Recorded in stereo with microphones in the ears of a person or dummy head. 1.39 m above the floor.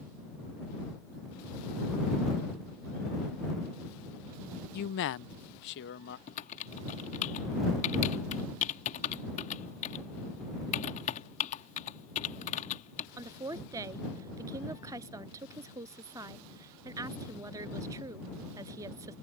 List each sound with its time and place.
4.7 s a man speaking: 50° left (ahead or behind); by 6.2 s 60° left (ahead or behind)
6.3 s typing on a keyboard: 40° left (ahead or behind)
13.2 s a woman speaking: 20° right (ahead or behind)